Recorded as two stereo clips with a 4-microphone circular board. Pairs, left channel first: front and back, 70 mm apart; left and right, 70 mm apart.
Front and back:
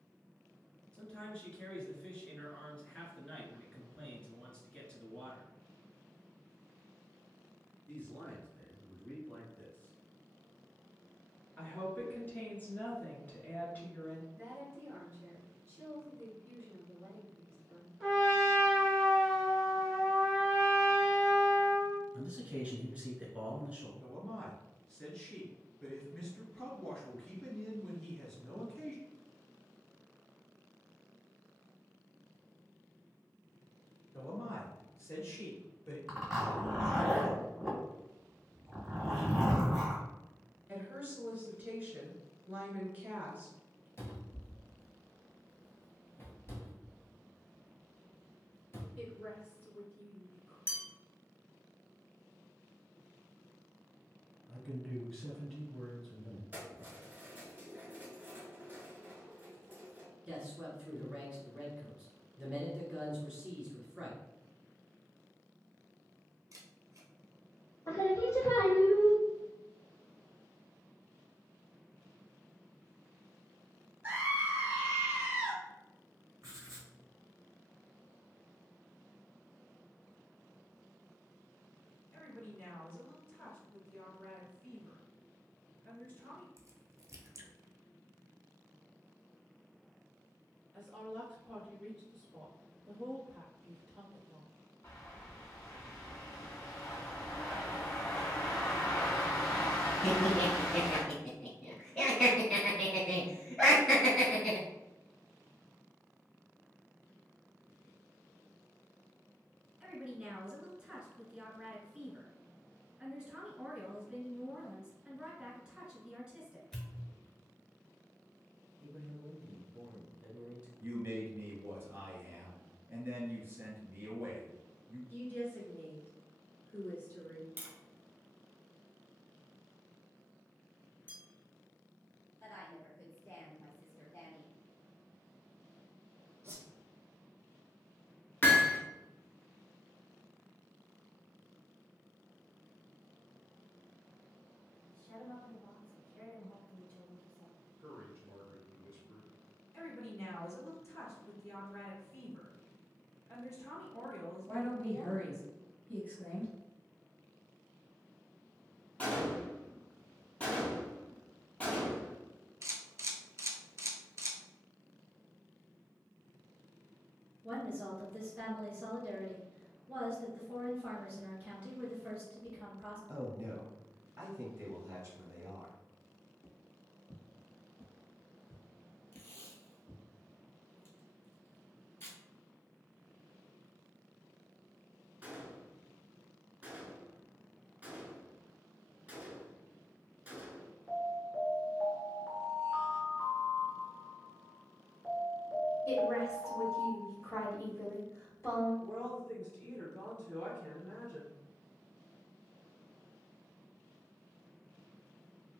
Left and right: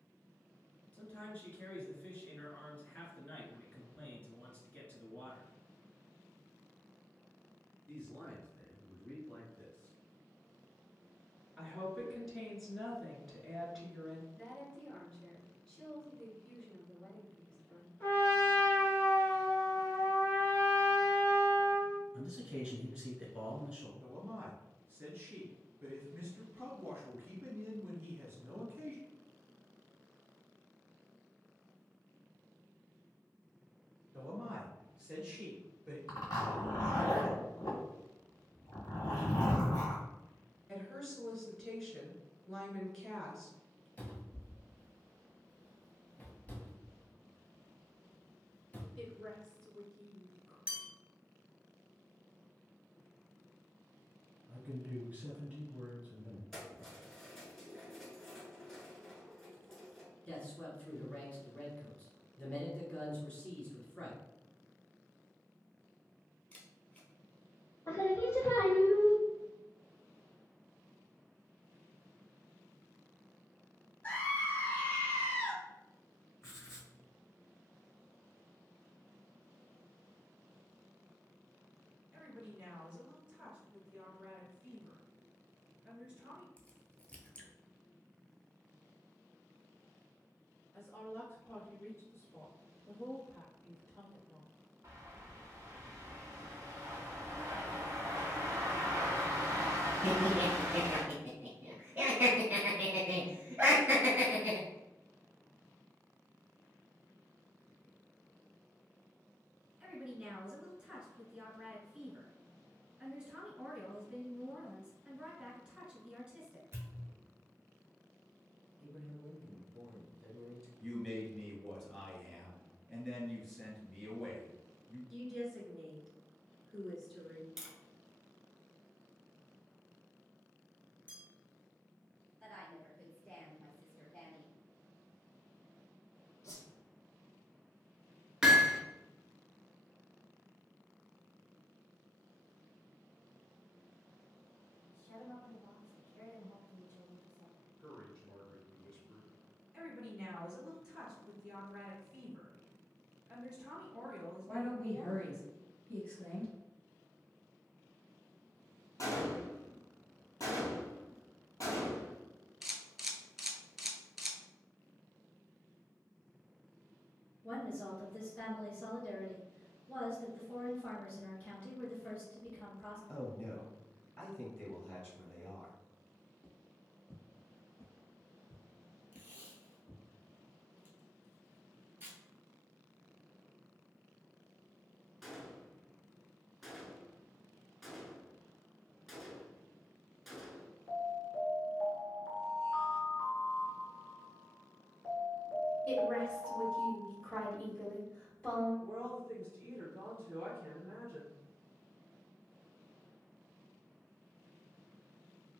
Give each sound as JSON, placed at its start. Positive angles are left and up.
{"t": 0.9, "sound": "a man speaking", "azimuth_deg": 55, "distance_m": 1.2}
{"t": 7.9, "sound": "a man speaking", "azimuth_deg": 40, "distance_m": 1.4}
{"t": 11.6, "sound": "a woman speaking", "azimuth_deg": 0, "distance_m": 1.2}
{"t": 14.3, "sound": "a woman speaking", "azimuth_deg": 155, "distance_m": 1.8}
{"t": 18.0, "sound": "a trumpet", "azimuth_deg": 95, "distance_m": 1.2}
{"t": 22.1, "sound": "a man speaking", "azimuth_deg": -145, "distance_m": 1.1}
{"t": 24.0, "sound": "a man speaking", "azimuth_deg": -65, "distance_m": 1.9}
{"t": 34.1, "sound": "a man speaking", "azimuth_deg": -20, "distance_m": 1.6}
{"t": 36.1, "sound": "a zipper", "azimuth_deg": 95, "distance_m": 1.7}
{"t": 40.7, "sound": "a woman speaking", "azimuth_deg": 175, "distance_m": 1.2}
{"t": 44.0, "sound": "a cupboard door", "azimuth_deg": 35, "distance_m": 1.0}
{"t": 49.0, "sound": "a woman speaking", "azimuth_deg": 20, "distance_m": 1.7}
{"t": 50.7, "sound": "a bell", "azimuth_deg": -25, "distance_m": 0.7}
{"t": 54.5, "sound": "a man speaking", "azimuth_deg": -85, "distance_m": 1.3}
{"t": 56.5, "sound": "keys jangling", "azimuth_deg": 165, "distance_m": 1.1}
{"t": 60.3, "sound": "a man speaking", "azimuth_deg": 125, "distance_m": 1.1}
{"t": 66.5, "sound": "a camera shutter", "azimuth_deg": 155, "distance_m": 0.9}
{"t": 67.9, "sound": "singing", "azimuth_deg": 40, "distance_m": 0.9}
{"t": 74.0, "sound": "a scream", "azimuth_deg": 135, "distance_m": 1.2}
{"t": 76.4, "sound": "writing", "azimuth_deg": 140, "distance_m": 1.4}
{"t": 82.1, "sound": "a woman speaking", "azimuth_deg": -30, "distance_m": 1.5}
{"t": 86.6, "sound": "a crack", "azimuth_deg": 155, "distance_m": 0.6}
{"t": 90.7, "sound": "a woman speaking", "azimuth_deg": 85, "distance_m": 1.4}
{"t": 94.8, "sound": "a bird", "azimuth_deg": -45, "distance_m": 1.4}
{"t": 100.0, "sound": "laughter", "azimuth_deg": -55, "distance_m": 1.5}
{"t": 109.8, "sound": "a woman speaking", "azimuth_deg": -135, "distance_m": 1.1}
{"t": 116.7, "sound": "a pop", "azimuth_deg": -80, "distance_m": 0.8}
{"t": 118.8, "sound": "a man speaking", "azimuth_deg": -160, "distance_m": 1.1}
{"t": 120.8, "sound": "a man speaking", "azimuth_deg": 170, "distance_m": 1.3}
{"t": 125.1, "sound": "a woman speaking", "azimuth_deg": -5, "distance_m": 1.2}
{"t": 127.6, "sound": "tapping", "azimuth_deg": -165, "distance_m": 0.7}
{"t": 131.1, "sound": "a bell", "azimuth_deg": 45, "distance_m": 1.9}
{"t": 132.4, "sound": "a woman speaking", "azimuth_deg": 15, "distance_m": 1.9}
{"t": 136.4, "sound": "a whoosh", "azimuth_deg": 130, "distance_m": 0.8}
{"t": 138.4, "sound": "hammering", "azimuth_deg": -20, "distance_m": 0.7}
{"t": 144.9, "sound": "a woman speaking", "azimuth_deg": 60, "distance_m": 1.7}
{"t": 147.8, "sound": "a man speaking", "azimuth_deg": 160, "distance_m": 1.8}
{"t": 149.7, "sound": "a woman speaking", "azimuth_deg": -15, "distance_m": 1.8}
{"t": 154.5, "sound": "a woman speaking", "azimuth_deg": 45, "distance_m": 2.0}
{"t": 159.0, "sound": "a gunshot", "azimuth_deg": 65, "distance_m": 1.0}
{"t": 162.6, "sound": "a camera shutter", "azimuth_deg": -175, "distance_m": 0.7}
{"t": 167.4, "sound": "a woman speaking", "azimuth_deg": 130, "distance_m": 1.7}
{"t": 173.1, "sound": "a man speaking", "azimuth_deg": 145, "distance_m": 1.8}
{"t": 176.4, "sound": "footsteps", "azimuth_deg": 10, "distance_m": 1.2}
{"t": 179.1, "sound": "tape being pulled", "azimuth_deg": -40, "distance_m": 0.8}
{"t": 185.2, "sound": "a gunshot", "azimuth_deg": -175, "distance_m": 0.6}
{"t": 190.9, "sound": "an alarm", "azimuth_deg": 135, "distance_m": 1.1}
{"t": 195.9, "sound": "a woman speaking", "azimuth_deg": 20, "distance_m": 1.5}
{"t": 198.8, "sound": "a woman speaking", "azimuth_deg": -50, "distance_m": 1.8}